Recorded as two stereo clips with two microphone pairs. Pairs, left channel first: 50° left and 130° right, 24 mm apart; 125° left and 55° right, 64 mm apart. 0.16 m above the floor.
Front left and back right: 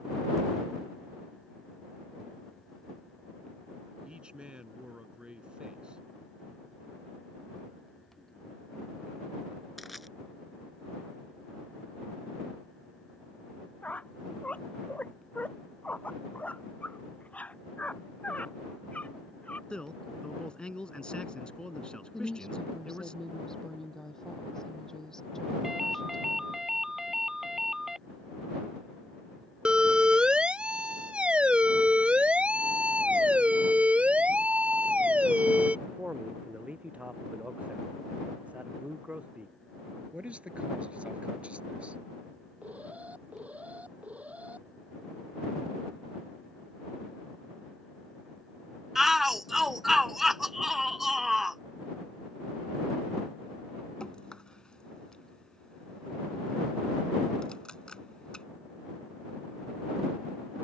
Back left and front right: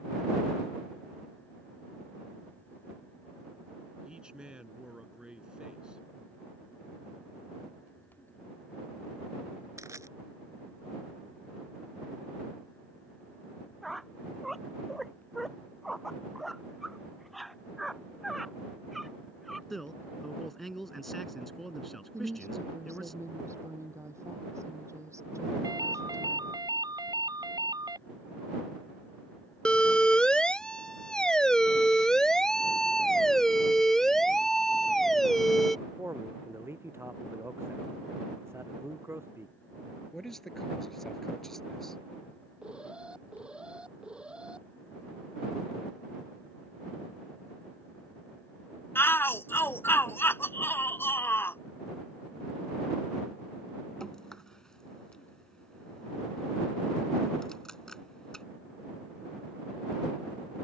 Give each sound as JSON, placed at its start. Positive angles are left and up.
{"t": 4.0, "sound": "a man speaking", "azimuth_deg": -125}
{"t": 9.8, "sound": "crushing", "azimuth_deg": -45}
{"t": 13.8, "sound": "a squeak", "azimuth_deg": 35}
{"t": 19.7, "sound": "a man speaking", "azimuth_deg": 40}
{"t": 22.1, "sound": "a woman speaking", "azimuth_deg": -15}
{"t": 25.6, "sound": "a ringtone", "azimuth_deg": -55}
{"t": 29.6, "sound": "a siren", "azimuth_deg": -165}
{"t": 35.9, "sound": "a man speaking", "azimuth_deg": -105}
{"t": 40.1, "sound": "a man speaking", "azimuth_deg": -150}
{"t": 42.6, "sound": "an alarm", "azimuth_deg": -130}
{"t": 49.0, "sound": "a shout", "azimuth_deg": 155}
{"t": 54.0, "sound": "dripping", "azimuth_deg": 50}